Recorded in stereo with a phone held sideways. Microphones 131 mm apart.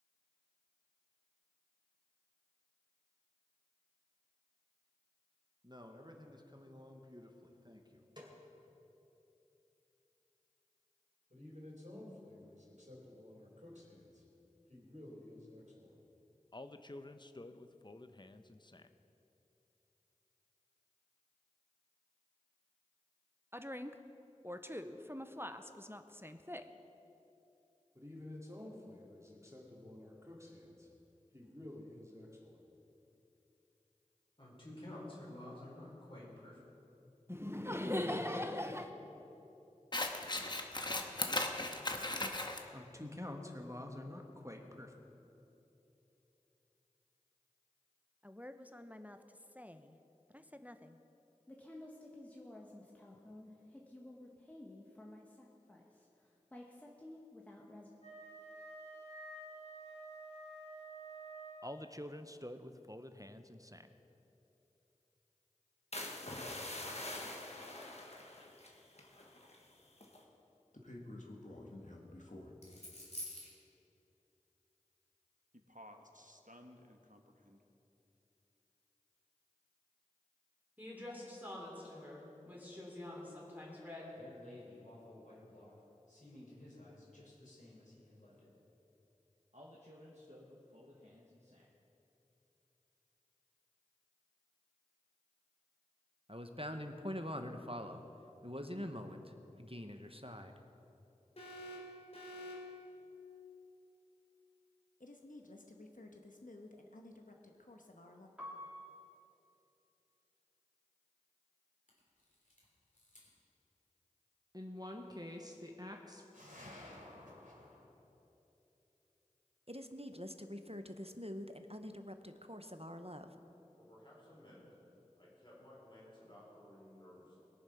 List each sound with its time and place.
5.6 s a man speaking: 35° right (ahead or behind), 1.2 m
8.2 s a snare drum: 35° right (ahead or behind), 2.5 m
11.3 s a man speaking: 65° right (ahead or behind), 4 m
16.5 s a man speaking: 35° left (ahead or behind), 0.6 m
23.5 s a woman speaking: 20° right (ahead or behind), 0.6 m
27.9 s a man speaking: 20° right (ahead or behind), 2.5 m
34.4 s a man speaking: 40° left (ahead or behind), 4.5 m
37.3 s laughter: 20° right (ahead or behind), 0.9 m
39.9 s scissors: 35° left (ahead or behind), 0.9 m
42.7 s a man speaking: 25° right (ahead or behind), 1.2 m
48.2 s a woman speaking: 10° right (ahead or behind), 0.6 m
51.5 s a woman speaking: 10° left (ahead or behind), 1.0 m
58.0 s a flute: 55° left (ahead or behind), 3 m
61.6 s a man speaking: 25° right (ahead or behind), 0.6 m
65.9 s a splash: 55° left (ahead or behind), 1.5 m
70.7 s a man speaking: 70° left (ahead or behind), 2 m
72.6 s a dropped coin: 60° left (ahead or behind), 3 m
75.5 s a man speaking: 85° right, 1.1 m
80.8 s a woman speaking: 15° right (ahead or behind), 3 m
84.1 s a man speaking: 85° left, 5.5 m
89.5 s a man speaking: 60° right (ahead or behind), 1.4 m
96.3 s a man speaking: 45° right (ahead or behind), 0.9 m
101.4 s an alarm: 50° left (ahead or behind), 4 m
105.0 s a woman speaking: 85° left, 1.0 m
108.4 s a piano: 10° right (ahead or behind), 2.5 m
111.9 s a camera shutter: 80° left, 3.5 m
114.5 s a woman speaking: 30° right (ahead or behind), 0.8 m
116.3 s a whoosh: 80° right, 2.5 m
119.7 s a woman speaking: 50° right (ahead or behind), 0.7 m
123.8 s a man speaking: 40° left (ahead or behind), 4.5 m